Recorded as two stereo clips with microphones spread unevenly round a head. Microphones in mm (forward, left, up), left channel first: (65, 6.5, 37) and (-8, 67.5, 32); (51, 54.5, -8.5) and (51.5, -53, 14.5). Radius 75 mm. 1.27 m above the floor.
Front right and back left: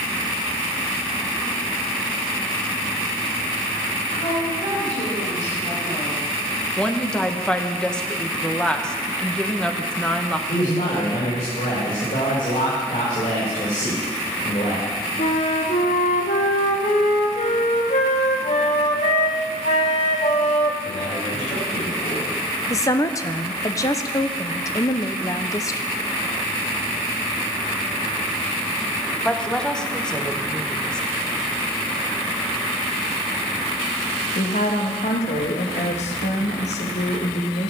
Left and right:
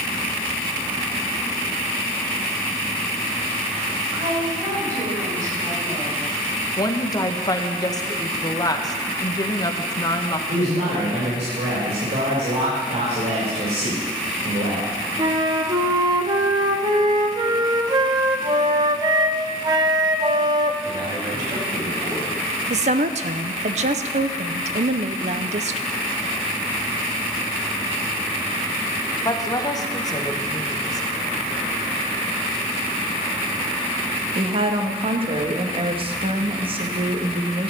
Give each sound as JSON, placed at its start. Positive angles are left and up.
{"t": 4.1, "sound": "a woman speaking", "azimuth_deg": -35, "distance_m": 7.5}
{"t": 6.8, "sound": "a woman speaking", "azimuth_deg": 40, "distance_m": 1.6}
{"t": 10.5, "sound": "a man speaking", "azimuth_deg": -70, "distance_m": 6.5}
{"t": 15.2, "sound": "a flute", "azimuth_deg": -45, "distance_m": 1.2}
{"t": 20.8, "sound": "a man speaking", "azimuth_deg": -40, "distance_m": 7.0}
{"t": 22.7, "sound": "a woman speaking", "azimuth_deg": -90, "distance_m": 0.6}
{"t": 29.2, "sound": "a woman speaking", "azimuth_deg": 40, "distance_m": 1.4}
{"t": 34.4, "sound": "a woman speaking", "azimuth_deg": -55, "distance_m": 1.5}